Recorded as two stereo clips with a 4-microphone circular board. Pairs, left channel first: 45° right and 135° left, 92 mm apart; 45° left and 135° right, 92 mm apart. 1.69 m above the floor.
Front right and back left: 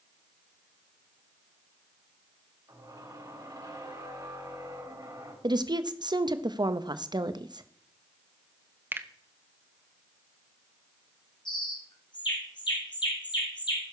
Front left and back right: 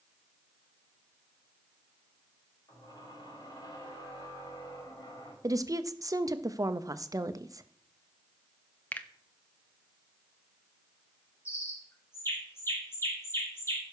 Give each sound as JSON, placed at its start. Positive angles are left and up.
{"t": 2.7, "sound": "a squeak", "azimuth_deg": 85, "distance_m": 5.5}
{"t": 5.4, "sound": "a woman speaking", "azimuth_deg": 175, "distance_m": 0.9}
{"t": 8.9, "sound": "a finger snap", "azimuth_deg": 95, "distance_m": 0.8}
{"t": 11.4, "sound": "a bird", "azimuth_deg": -15, "distance_m": 4.0}